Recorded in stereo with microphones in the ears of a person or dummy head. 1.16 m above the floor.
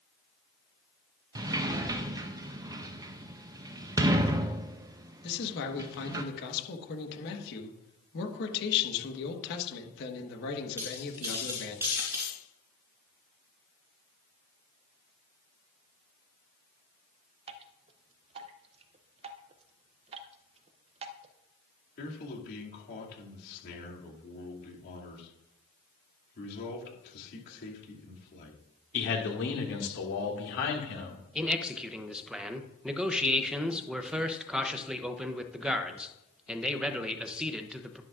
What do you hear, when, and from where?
1.4 s a sliding door: 20° right (ahead or behind), 0.6 m
5.2 s a man speaking: 60° left (ahead or behind), 1.4 m
10.8 s a dropped coin: 15° right (ahead or behind), 2.5 m
17.5 s dripping: 35° right (ahead or behind), 0.6 m
22.0 s a man speaking: 55° left (ahead or behind), 2.5 m
28.9 s a man speaking: 55° left (ahead or behind), 1.9 m
31.4 s a man speaking: 5° right (ahead or behind), 0.7 m